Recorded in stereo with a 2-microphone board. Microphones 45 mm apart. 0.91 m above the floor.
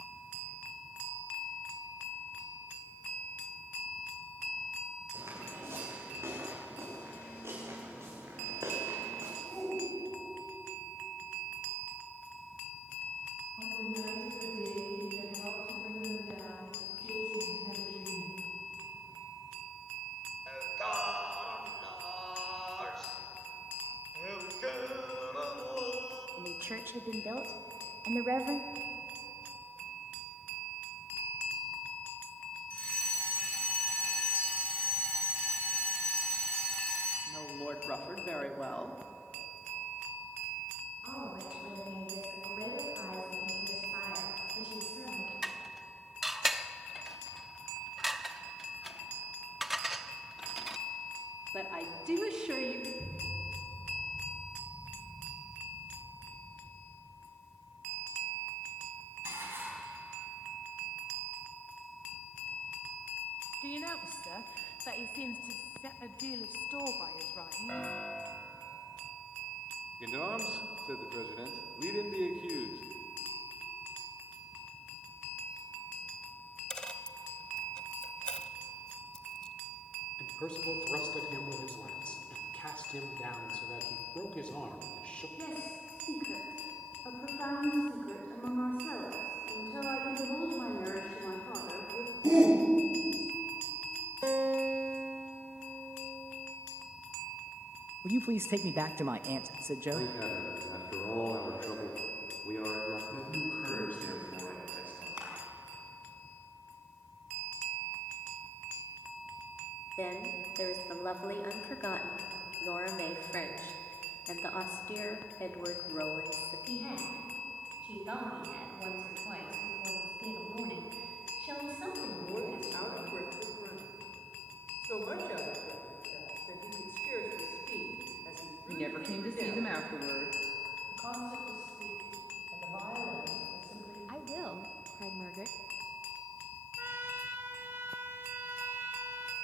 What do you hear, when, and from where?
5.1 s footsteps: 70° right (ahead or behind), 10 m
9.5 s a shout: centre (ahead or behind), 5 m
13.6 s a woman speaking: 30° right (ahead or behind), 8 m
20.5 s singing: 5° left (ahead or behind), 2.5 m
26.4 s a woman speaking: 65° right (ahead or behind), 1.5 m
32.7 s a fire alarm: 25° left (ahead or behind), 6 m
37.3 s a woman speaking: 15° left (ahead or behind), 2 m
41.0 s a woman speaking: 25° right (ahead or behind), 9.5 m
45.4 s dishes clattering: 5° right (ahead or behind), 0.8 m
51.5 s a woman speaking: 20° right (ahead or behind), 2 m
53.0 s an explosion: 30° left (ahead or behind), 0.9 m
59.2 s dishes clattering: 65° right (ahead or behind), 4.5 m
63.6 s a woman speaking: 40° left (ahead or behind), 1.2 m
67.7 s a piano: 30° left (ahead or behind), 4 m
70.0 s a man speaking: 25° right (ahead or behind), 1.7 m
76.7 s a dropped coin: 20° left (ahead or behind), 0.8 m
80.2 s a man speaking: 25° left (ahead or behind), 3 m
85.4 s a woman speaking: 55° left (ahead or behind), 3 m
92.2 s a shout: 15° right (ahead or behind), 0.8 m
94.2 s a guitar: 70° right (ahead or behind), 1.2 m
98.0 s a man speaking: 60° right (ahead or behind), 0.6 m
99.9 s a man speaking: 55° left (ahead or behind), 2.5 m
103.1 s a man speaking: 40° left (ahead or behind), 7.5 m
105.2 s crushing: 40° right (ahead or behind), 5.5 m
110.0 s a woman speaking: 65° left (ahead or behind), 2 m
116.7 s a woman speaking: 30° right (ahead or behind), 5.5 m
122.1 s a woman speaking: 60° left (ahead or behind), 3.5 m
128.7 s a woman speaking: 30° left (ahead or behind), 1.3 m
130.9 s a woman speaking: 60° right (ahead or behind), 4 m
134.1 s a woman speaking: 20° right (ahead or behind), 1.0 m
136.8 s a trumpet: 70° right (ahead or behind), 1.5 m